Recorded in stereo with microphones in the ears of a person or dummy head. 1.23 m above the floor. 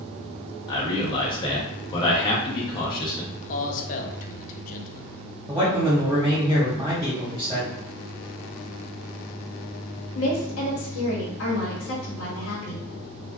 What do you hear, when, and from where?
0.7 s a man speaking: 25° left (ahead or behind), 0.9 m
3.3 s a man speaking: 45° left (ahead or behind), 0.7 m
5.5 s a man speaking: 10° right (ahead or behind), 1.1 m
10.2 s a woman speaking: 80° left, 1.2 m